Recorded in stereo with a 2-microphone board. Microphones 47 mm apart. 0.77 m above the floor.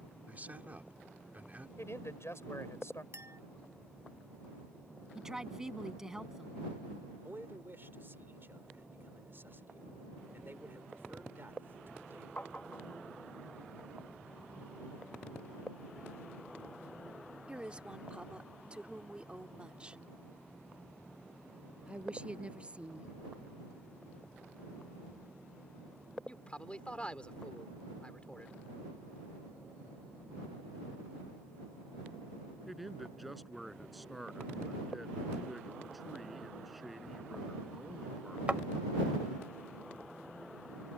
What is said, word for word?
I sat up, Annette. It ended just where it had started. He tried feebly to help them. Only the wish to see each other had become a necessity, and they would have preferred death to Here is one, Papa, to whom we owe much. I wish he had never seen you. You probably thought I was a fool, I retorted. It ended just where it had started, a dead twig of a tree in the shady, rather lonely part.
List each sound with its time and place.
0.3 s a man speaking: 35° right (ahead or behind)
1.8 s a man speaking: 75° left (ahead or behind)
3.1 s a clink: 75° right (ahead or behind)
5.2 s a woman speaking: 10° right (ahead or behind)
7.2 s a man speaking: 50° right (ahead or behind)
12.4 s tapping: 35° left (ahead or behind)
17.5 s a woman speaking: 25° right (ahead or behind)
21.9 s a woman speaking: 25° right (ahead or behind)
26.3 s a man speaking: 25° left (ahead or behind)
32.6 s a man speaking: centre (ahead or behind)
38.5 s a thud: 30° right (ahead or behind)